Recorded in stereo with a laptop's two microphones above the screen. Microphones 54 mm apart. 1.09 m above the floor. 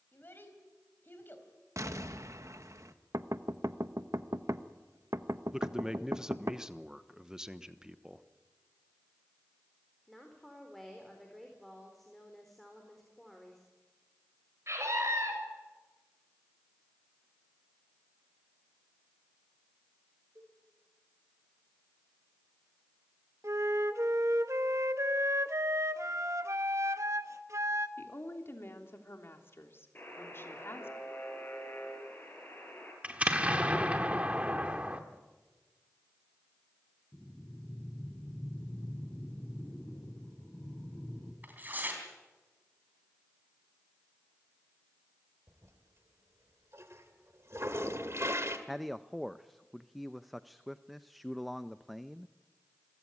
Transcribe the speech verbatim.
You ready? Here we go. Look at the magnificent mason work of this ancient people. Not far away are the great vaults known as Solomon's Quarries. The only demands of her masters, when she has Had he a horse, would he with such swiftness shoot along the plain?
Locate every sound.
0.1 s a child speaking: 40° left (ahead or behind), 4 m
1.8 s an explosion: 70° right (ahead or behind), 1.0 m
3.1 s knocking: 80° right, 0.8 m
5.5 s a man speaking: 10° right (ahead or behind), 1.1 m
10.1 s a woman speaking: centre (ahead or behind), 4 m
14.7 s a scream: 65° right (ahead or behind), 6.5 m
20.4 s a cowbell: 80° right, 6 m
23.4 s a flute: 65° right (ahead or behind), 0.8 m
28.0 s a woman speaking: 45° left (ahead or behind), 3 m
29.9 s a buzzer: 35° left (ahead or behind), 8.5 m
33.0 s an explosion: 25° right (ahead or behind), 1.4 m
37.1 s breathing: 15° left (ahead or behind), 3 m
41.4 s tearing paper: 35° right (ahead or behind), 3 m
45.5 s a toilet flushing: 60° right (ahead or behind), 2 m
48.7 s a man speaking: centre (ahead or behind), 0.6 m